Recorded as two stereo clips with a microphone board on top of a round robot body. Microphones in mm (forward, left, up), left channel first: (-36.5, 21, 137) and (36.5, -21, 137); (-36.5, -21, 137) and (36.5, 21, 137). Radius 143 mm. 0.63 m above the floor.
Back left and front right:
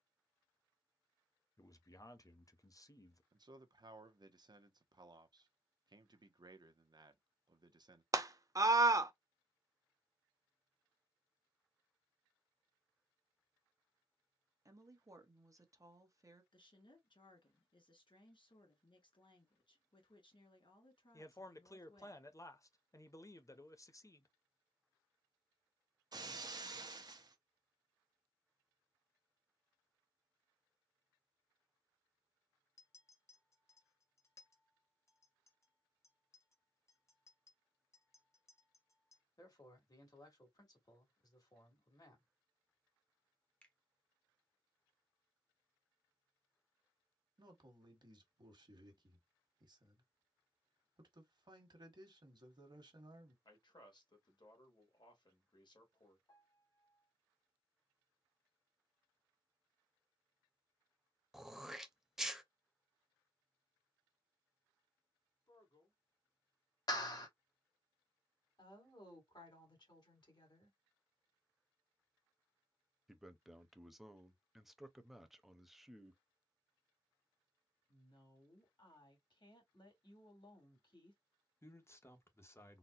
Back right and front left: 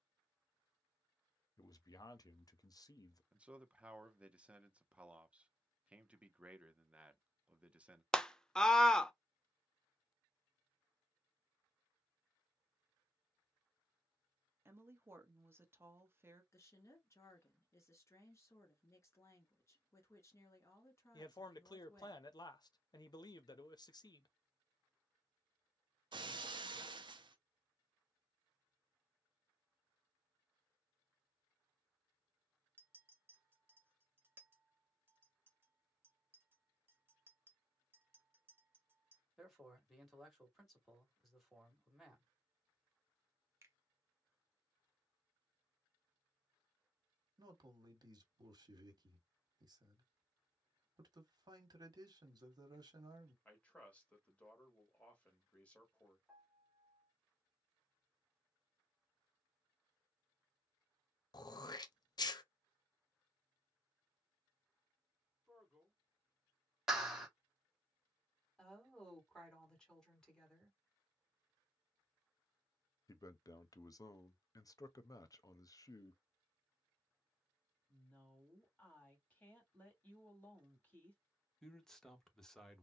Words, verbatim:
It was beyond him to conceive. And so the power of the descendants of Pelops came to be greater than that of the descendants. Ah! Emily Wharton was a tall, fair... The Chinook jargon is a strange sort of mixed language with which nearly all the tribes... He had formed a clear plan at last, and he believed that it would succeed. Therefore, the intellectual principle is the form of man. Not only these Bolsheviki, he said, but the fine traditions of the Russian army. I trust that the daughter will often grace our port. Virgo. Oh, cried all the children together. He bent down to his own and struck a match on his shoe. No, I can't let you alone, Keith. Beard stopped beside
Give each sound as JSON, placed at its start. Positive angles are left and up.
{"t": 1.6, "sound": "a man speaking", "azimuth_deg": -175, "distance_m": 0.8}
{"t": 3.3, "sound": "a man speaking", "azimuth_deg": -45, "distance_m": 0.8}
{"t": 8.1, "sound": "a scream", "azimuth_deg": -70, "distance_m": 0.8}
{"t": 14.7, "sound": "a woman speaking", "azimuth_deg": -15, "distance_m": 1.2}
{"t": 16.5, "sound": "a woman speaking", "azimuth_deg": 155, "distance_m": 2.0}
{"t": 21.1, "sound": "a man speaking", "azimuth_deg": -170, "distance_m": 0.7}
{"t": 26.1, "sound": "breaking glass", "azimuth_deg": 5, "distance_m": 0.7}
{"t": 32.8, "sound": "a clink", "azimuth_deg": 95, "distance_m": 0.8}
{"t": 39.4, "sound": "a man speaking", "azimuth_deg": 115, "distance_m": 2.5}
{"t": 43.6, "sound": "a finger snap", "azimuth_deg": 80, "distance_m": 1.2}
{"t": 47.4, "sound": "a man speaking", "azimuth_deg": 0, "distance_m": 1.6}
{"t": 53.5, "sound": "a man speaking", "azimuth_deg": 135, "distance_m": 1.9}
{"t": 56.3, "sound": "a piano", "azimuth_deg": 120, "distance_m": 2.0}
{"t": 61.3, "sound": "throat clearing", "azimuth_deg": -115, "distance_m": 0.6}
{"t": 65.5, "sound": "a man speaking", "azimuth_deg": 120, "distance_m": 2.0}
{"t": 66.9, "sound": "a clap", "azimuth_deg": 110, "distance_m": 1.4}
{"t": 68.6, "sound": "a woman speaking", "azimuth_deg": 125, "distance_m": 2.5}
{"t": 73.1, "sound": "a man speaking", "azimuth_deg": -115, "distance_m": 0.7}
{"t": 77.9, "sound": "a woman speaking", "azimuth_deg": 140, "distance_m": 2.5}
{"t": 81.6, "sound": "a man speaking", "azimuth_deg": 130, "distance_m": 1.2}